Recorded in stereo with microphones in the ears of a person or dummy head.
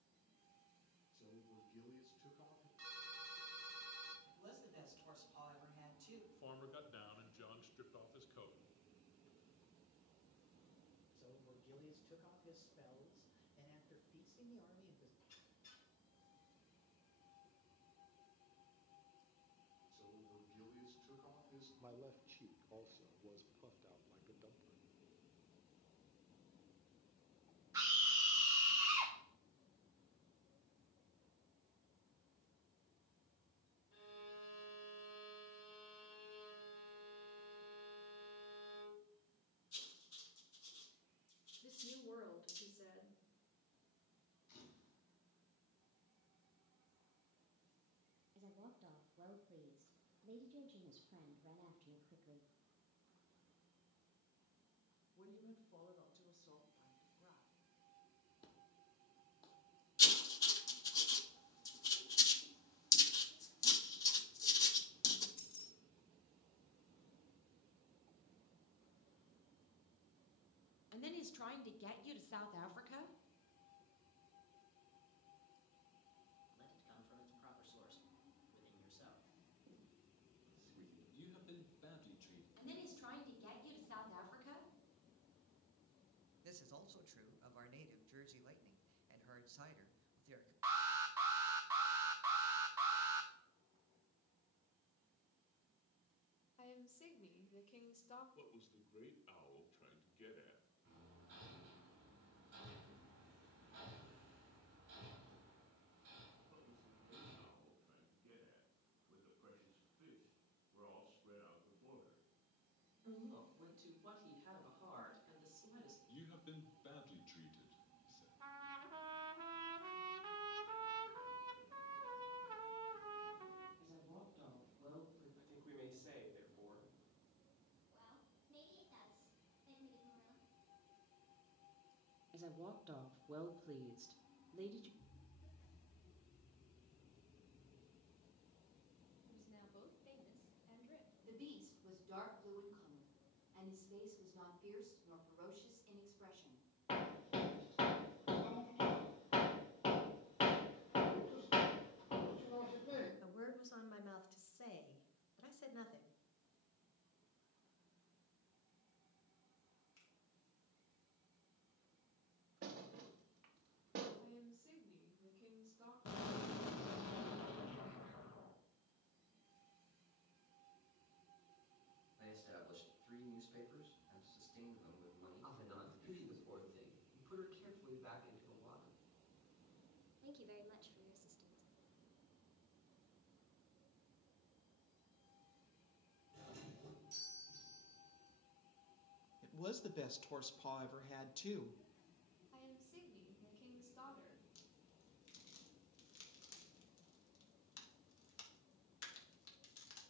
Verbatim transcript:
So were Gilead's took off? It was the best horse Paul ever had, too. Farmer got down and John stripped off his coat. So were Gilead's took off his spells, and after feasting the army and So were Gilead's took off his My left cheek also was puffed out like a dumpling. This new world, he said. As I walked off, well pleased, Lady Georgina's friend ran after me quickly. William had fallen onto a soft bank of grass. And then he's trying to get you to South Africa? Let it come from its proper source, within yourself. Three. You have been badly treated. And then he's trying to get you to South Africa? This is also true of our native Jersey Lightning and hard cider with their... I am Signy, the king's daughter. What was the great owl trying to get at? What was the great owl trying to get at when the precious fish were all spread out before her? Her look went to what he'd had of a heart, and the slightest... You have been badly treated, he said. As I walked off, well, I think we may say, therefore... Well, maybe it does. Admitted Marilla. As I walked off, well pleased, Lady... It was now both famous and rich. The beast was dark blue in color, and his face was not fierce nor ferocious in expression. A word was on my mouth to say, but I said nothing. I am Signy, the king's daughter. I established three newspapers and sustained them with money. Avenant pitied the poor thing and put her carefully back into the water. Thank you very much for your assistance. It was the best horse Pa ever had, too. I am Signy, the king's daughter.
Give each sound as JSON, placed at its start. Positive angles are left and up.
{"t": 1.1, "sound": "a man speaking", "side_deg": 55, "distance_m": 1.6}
{"t": 2.8, "sound": "a ringtone", "side_deg": -15, "distance_m": 4.0}
{"t": 4.2, "sound": "a man speaking", "side_deg": -45, "distance_m": 4.0}
{"t": 6.3, "sound": "a man speaking", "side_deg": 80, "distance_m": 0.8}
{"t": 11.2, "sound": "a man speaking", "side_deg": 35, "distance_m": 1.5}
{"t": 15.2, "sound": "a squeak", "side_deg": 45, "distance_m": 2.5}
{"t": 19.9, "sound": "a man speaking", "side_deg": -20, "distance_m": 4.5}
{"t": 21.8, "sound": "a man speaking", "side_deg": -10, "distance_m": 0.6}
{"t": 27.7, "sound": "a scream", "side_deg": -15, "distance_m": 0.7}
{"t": 33.9, "sound": "a violin", "side_deg": 70, "distance_m": 3.5}
{"t": 39.7, "sound": "writing", "side_deg": 75, "distance_m": 1.9}
{"t": 41.6, "sound": "a woman speaking", "side_deg": 80, "distance_m": 3.0}
{"t": 44.5, "sound": "a camera shutter", "side_deg": 50, "distance_m": 1.7}
{"t": 48.4, "sound": "a woman speaking", "side_deg": -35, "distance_m": 0.5}
{"t": 55.2, "sound": "a woman speaking", "side_deg": 45, "distance_m": 1.5}
{"t": 58.4, "sound": "an explosion", "side_deg": 30, "distance_m": 1.1}
{"t": 60.0, "sound": "writing", "side_deg": 25, "distance_m": 0.7}
{"t": 65.4, "sound": "keys jangling", "side_deg": 85, "distance_m": 4.5}
{"t": 70.9, "sound": "a woman speaking", "side_deg": 55, "distance_m": 0.8}
{"t": 76.5, "sound": "a man speaking", "side_deg": 70, "distance_m": 2.0}
{"t": 79.7, "sound": "a squeak", "side_deg": -45, "distance_m": 1.1}
{"t": 81.1, "sound": "a man speaking", "side_deg": 75, "distance_m": 2.0}
{"t": 82.6, "sound": "a woman speaking", "side_deg": 80, "distance_m": 3.5}
{"t": 86.4, "sound": "a man speaking", "side_deg": -70, "distance_m": 0.8}
{"t": 90.6, "sound": "an alarm", "side_deg": -15, "distance_m": 0.7}
{"t": 96.6, "sound": "a woman speaking", "side_deg": 30, "distance_m": 0.7}
{"t": 98.3, "sound": "a man speaking", "side_deg": 40, "distance_m": 1.5}
{"t": 100.8, "sound": "hammering", "side_deg": -50, "distance_m": 3.0}
{"t": 106.5, "sound": "a man speaking", "side_deg": -70, "distance_m": 1.9}
{"t": 113.0, "sound": "a woman speaking", "side_deg": -35, "distance_m": 3.0}
{"t": 116.1, "sound": "a man speaking", "side_deg": 75, "distance_m": 2.0}
{"t": 118.4, "sound": "a trumpet", "side_deg": -15, "distance_m": 0.6}
{"t": 123.8, "sound": "a woman speaking", "side_deg": -25, "distance_m": 3.5}
{"t": 125.4, "sound": "a man speaking", "side_deg": -20, "distance_m": 4.0}
{"t": 127.9, "sound": "a woman speaking", "side_deg": -10, "distance_m": 2.5}
{"t": 132.3, "sound": "a woman speaking", "side_deg": -10, "distance_m": 0.5}
{"t": 135.0, "sound": "an explosion", "side_deg": 80, "distance_m": 1.3}
{"t": 139.3, "sound": "a woman speaking", "side_deg": 35, "distance_m": 1.2}
{"t": 141.2, "sound": "a woman speaking", "side_deg": -35, "distance_m": 4.5}
{"t": 146.9, "sound": "hammering", "side_deg": 25, "distance_m": 0.9}
{"t": 153.2, "sound": "a woman speaking", "side_deg": 70, "distance_m": 1.0}
{"t": 160.0, "sound": "a finger snap", "side_deg": 85, "distance_m": 2.5}
{"t": 162.6, "sound": "a thud", "side_deg": -45, "distance_m": 0.7}
{"t": 164.2, "sound": "a woman speaking", "side_deg": -10, "distance_m": 2.0}
{"t": 166.1, "sound": "an explosion", "side_deg": 80, "distance_m": 1.2}
{"t": 172.2, "sound": "a man speaking", "side_deg": -45, "distance_m": 4.0}
{"t": 175.4, "sound": "a man speaking", "side_deg": -5, "distance_m": 5.0}
{"t": 180.2, "sound": "a woman speaking", "side_deg": -45, "distance_m": 0.7}
{"t": 186.3, "sound": "a doorbell", "side_deg": -55, "distance_m": 4.5}
{"t": 189.4, "sound": "a man speaking", "side_deg": 35, "distance_m": 0.6}
{"t": 192.5, "sound": "a woman speaking", "side_deg": 15, "distance_m": 2.0}
{"t": 194.6, "sound": "a crack", "side_deg": 85, "distance_m": 1.5}